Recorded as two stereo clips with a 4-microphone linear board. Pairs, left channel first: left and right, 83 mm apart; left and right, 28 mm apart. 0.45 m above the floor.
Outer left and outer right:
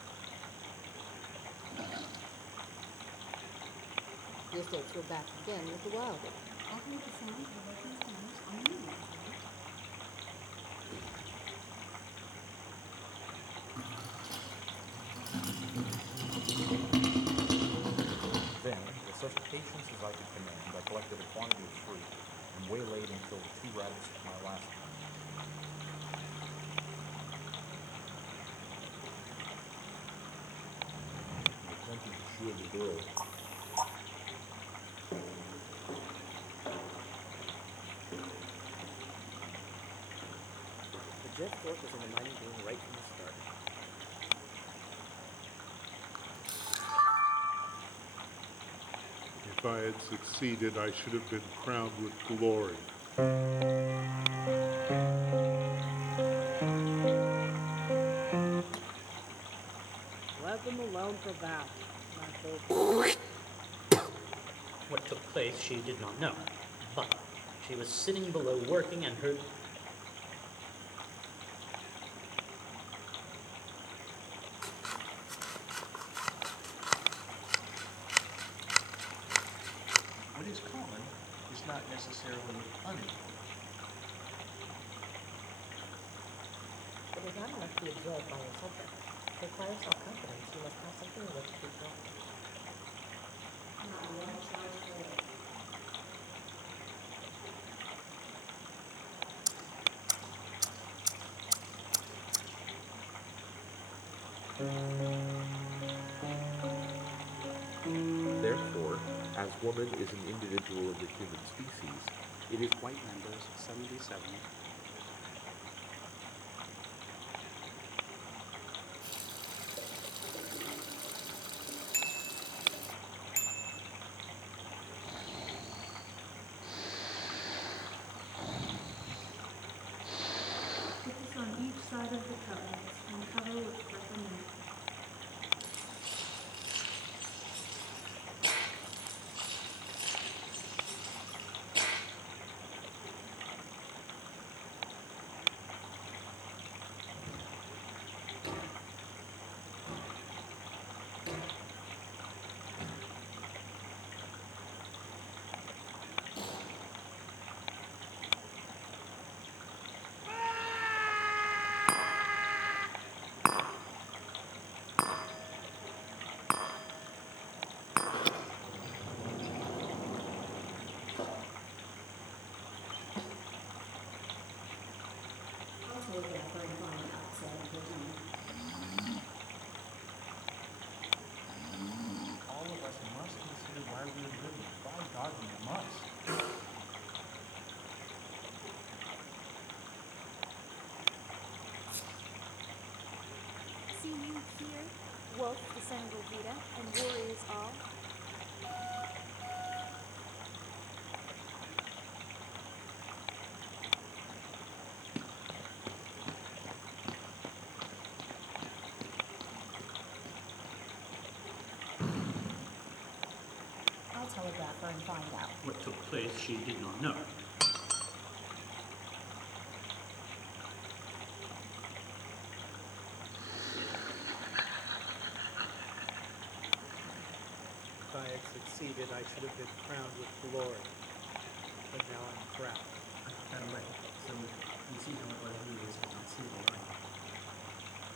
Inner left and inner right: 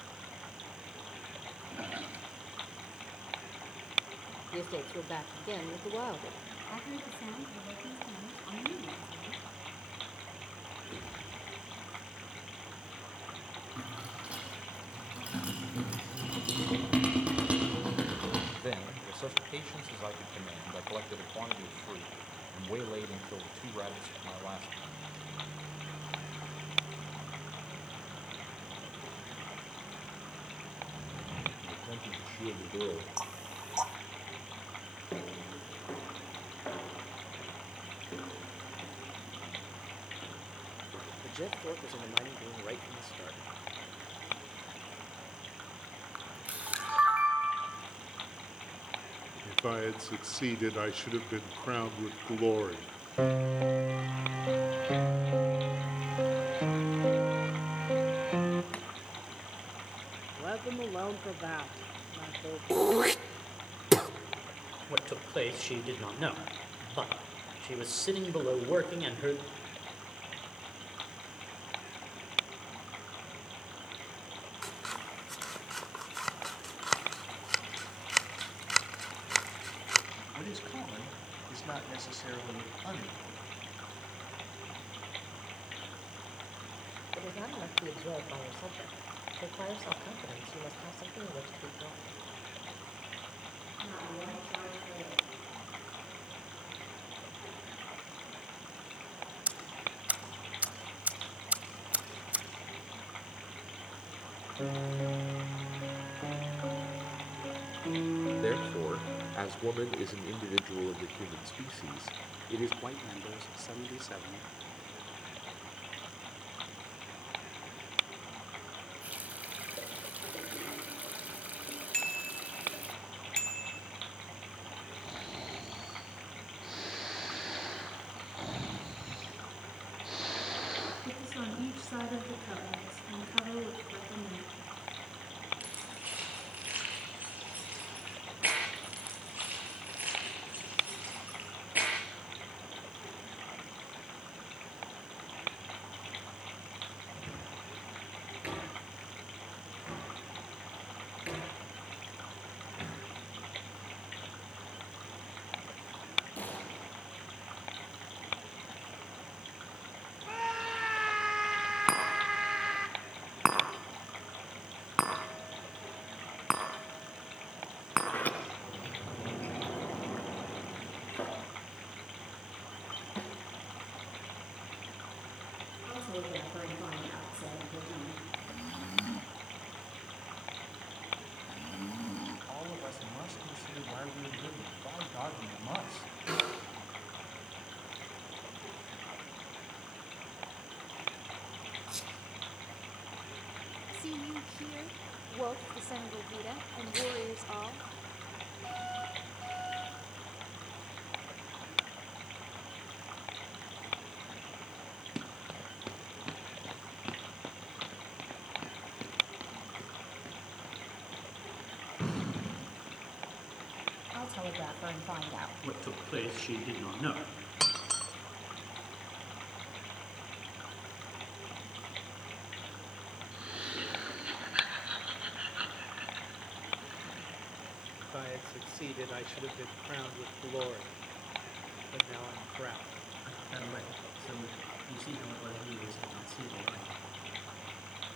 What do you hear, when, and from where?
1.6 s a drawer: 70° right (ahead or behind), 1.6 m
4.5 s a woman speaking: 45° left (ahead or behind), 1.1 m
6.7 s a woman speaking: 75° left (ahead or behind), 3.5 m
10.9 s a pop: 50° right (ahead or behind), 7 m
13.8 s a rattle: 50° right (ahead or behind), 6.5 m
18.6 s a man speaking: 35° right (ahead or behind), 1.4 m
24.8 s a microwave: 20° right (ahead or behind), 1.9 m
31.6 s a man speaking: 30° left (ahead or behind), 1.6 m
33.2 s knocking: 25° right (ahead or behind), 0.6 m
35.1 s footsteps: 75° left (ahead or behind), 1.5 m; by 41.1 s 5° right (ahead or behind), 3 m
41.2 s a man speaking: 25° left (ahead or behind), 1.0 m
46.1 s a camera shutter: 60° right (ahead or behind), 5 m
49.5 s a man speaking: 20° right (ahead or behind), 0.8 m
53.2 s a piano: 30° right (ahead or behind), 0.6 m
58.7 s chopping: 50° left (ahead or behind), 2.5 m
60.4 s a woman speaking: 20° right (ahead or behind), 0.8 m
62.7 s throat clearing: 10° right (ahead or behind), 0.8 m
64.9 s a man speaking: 15° right (ahead or behind), 2.0 m
74.6 s scissors: centre (ahead or behind), 1.0 m
80.3 s a man speaking: 10° left (ahead or behind), 3 m
87.2 s a man speaking: 30° left (ahead or behind), 1.5 m
93.8 s a woman speaking: 55° right (ahead or behind), 6.5 m
99.5 s ticking: 55° right (ahead or behind), 1.3 m
104.6 s a piano: 45° right (ahead or behind), 8 m
108.4 s a man speaking: 20° left (ahead or behind), 0.9 m
112.8 s a man speaking: 10° left (ahead or behind), 1.0 m
119.0 s a running tap: 70° right (ahead or behind), 1.5 m
121.9 s a bicycle bell: 35° left (ahead or behind), 2 m
125.0 s snoring: 10° right (ahead or behind), 5 m
131.1 s a woman speaking: 15° right (ahead or behind), 5.5 m
135.6 s keys jangling: 85° right, 8 m
147.2 s a cupboard door: 65° right (ahead or behind), 10 m
156.4 s a gunshot: 80° left, 4 m
160.3 s a scream: 20° right (ahead or behind), 1.5 m
161.9 s a chime: 5° right (ahead or behind), 4.5 m
168.0 s a sliding door: 80° left, 4.5 m
173.2 s a snare drum: 60° left (ahead or behind), 4 m
175.9 s a woman speaking: 45° right (ahead or behind), 8.5 m
178.3 s snoring: 65° left (ahead or behind), 1.4 m
182.5 s a man speaking: 10° left (ahead or behind), 3 m
186.3 s a snare drum: 35° right (ahead or behind), 8 m
191.9 s a squeak: 25° right (ahead or behind), 2.5 m
193.9 s a woman speaking: 25° right (ahead or behind), 0.8 m
196.9 s tearing paper: 35° right (ahead or behind), 6 m
198.6 s an alarm: 25° right (ahead or behind), 9.5 m
205.2 s running footsteps: 15° right (ahead or behind), 1.6 m; by 213.0 s 85° right, 4.5 m
212.0 s an explosion: 15° left (ahead or behind), 1.9 m
214.1 s a woman speaking: 40° right (ahead or behind), 2.5 m
215.6 s a man speaking: 5° left (ahead or behind), 4 m
217.6 s breaking glass: centre (ahead or behind), 0.8 m
223.3 s laughter: 40° right (ahead or behind), 4.5 m
228.0 s a man speaking: 35° right (ahead or behind), 1.0 m
233.2 s a man speaking: 35° left (ahead or behind), 6 m